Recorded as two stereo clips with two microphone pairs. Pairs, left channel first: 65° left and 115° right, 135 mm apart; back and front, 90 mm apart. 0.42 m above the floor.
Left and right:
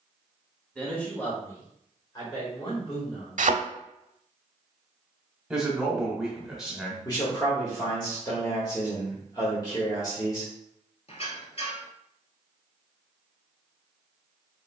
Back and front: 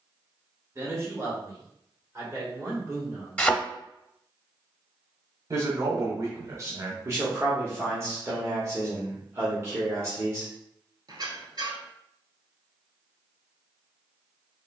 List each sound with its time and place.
0.8 s a man speaking: 15° right, 1.7 m; by 3.6 s 45° left, 2.5 m
3.4 s a thud: 100° right, 0.7 m
5.5 s a man speaking: 30° right, 1.0 m
7.0 s a man speaking: 30° left, 1.2 m
11.1 s a squeak: 30° left, 0.8 m